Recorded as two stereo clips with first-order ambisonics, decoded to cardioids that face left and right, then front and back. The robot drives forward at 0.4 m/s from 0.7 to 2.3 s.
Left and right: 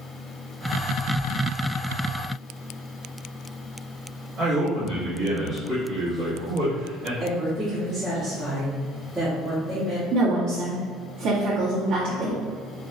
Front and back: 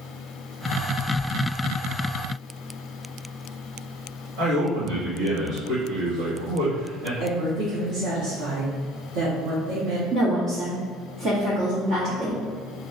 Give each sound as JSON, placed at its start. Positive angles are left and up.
{"t": 4.4, "sound": "a man speaking", "azimuth_deg": -150, "distance_m": 1.6}
{"t": 7.2, "sound": "a woman speaking", "azimuth_deg": -175, "distance_m": 1.4}
{"t": 10.1, "sound": "a woman speaking", "azimuth_deg": -130, "distance_m": 1.1}